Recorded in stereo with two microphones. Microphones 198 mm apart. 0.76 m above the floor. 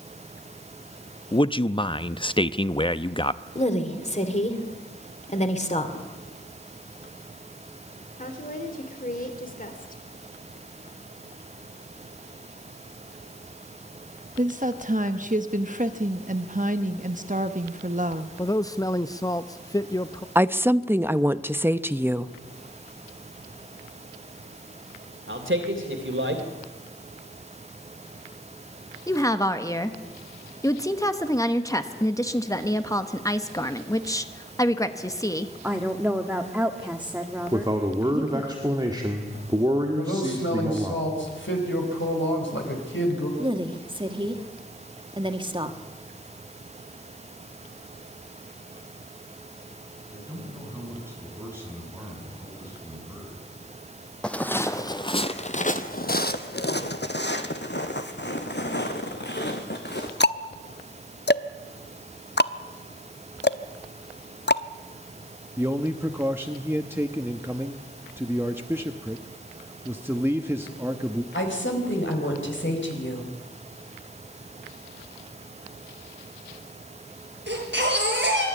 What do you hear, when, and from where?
1.3 s a man speaking: 25° left (ahead or behind), 0.5 m
3.5 s a woman speaking: 35° left (ahead or behind), 2.5 m
8.2 s a woman speaking: 45° left (ahead or behind), 2.5 m
14.4 s a woman speaking: 40° right (ahead or behind), 0.9 m
18.4 s a man speaking: 20° left (ahead or behind), 0.5 m
20.4 s a woman speaking: 10° right (ahead or behind), 0.6 m
25.3 s a man speaking: 80° right, 2.5 m
29.1 s a woman speaking: 15° left (ahead or behind), 1.1 m
35.6 s a woman speaking: 5° right (ahead or behind), 1.3 m
37.5 s a man speaking: 20° right (ahead or behind), 1.8 m
40.0 s a man speaking: 75° left (ahead or behind), 5 m
43.4 s a woman speaking: 25° right (ahead or behind), 1.7 m
50.1 s a man speaking: 10° right (ahead or behind), 7 m
54.2 s footsteps: 5° left (ahead or behind), 1.2 m; by 60.1 s 60° left (ahead or behind), 3 m
60.2 s ticking: 60° left (ahead or behind), 0.7 m
65.6 s a man speaking: 10° right (ahead or behind), 1.0 m
71.3 s a woman speaking: 75° left (ahead or behind), 4.5 m
77.5 s a baby crying: 60° right (ahead or behind), 6 m